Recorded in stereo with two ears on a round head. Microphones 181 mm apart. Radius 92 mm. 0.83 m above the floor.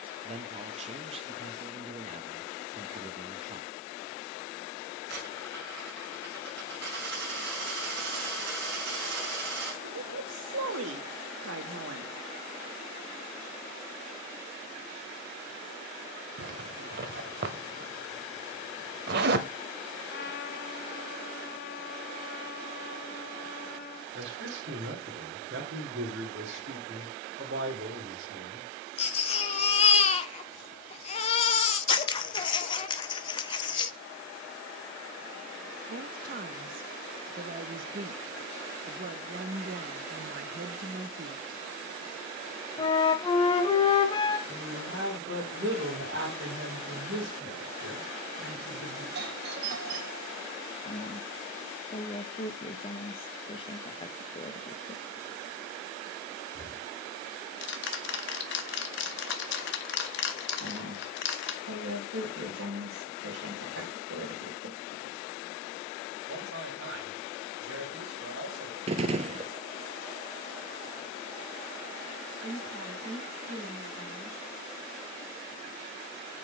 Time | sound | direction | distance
0.2 | a man speaking | 30° right (ahead or behind) | 0.6 m
5.1 | a dropped coin | 55° right (ahead or behind) | 3.5 m
9.8 | a woman speaking | 70° right (ahead or behind) | 1.3 m
16.4 | a zipper | 55° right (ahead or behind) | 0.8 m
20.1 | a trumpet | 50° left (ahead or behind) | 1.0 m
24.1 | a man speaking | 60° right (ahead or behind) | 2.5 m
29.0 | a baby crying | 30° left (ahead or behind) | 0.9 m
31.9 | scissors | 25° left (ahead or behind) | 0.6 m
35.9 | a woman speaking | 45° right (ahead or behind) | 0.6 m
42.8 | a flute | 20° left (ahead or behind) | 0.7 m
44.5 | a woman speaking | 55° right (ahead or behind) | 4 m
49.1 | a doorbell | 55° right (ahead or behind) | 1.4 m
50.9 | a woman speaking | 30° left (ahead or behind) | 0.8 m
56.5 | ticking | 55° left (ahead or behind) | 1.4 m
60.6 | a woman speaking | 60° right (ahead or behind) | 3.5 m
66.3 | a man speaking | 60° right (ahead or behind) | 4 m
68.9 | a gunshot | 30° right (ahead or behind) | 0.5 m
72.4 | a woman speaking | 75° right (ahead or behind) | 3 m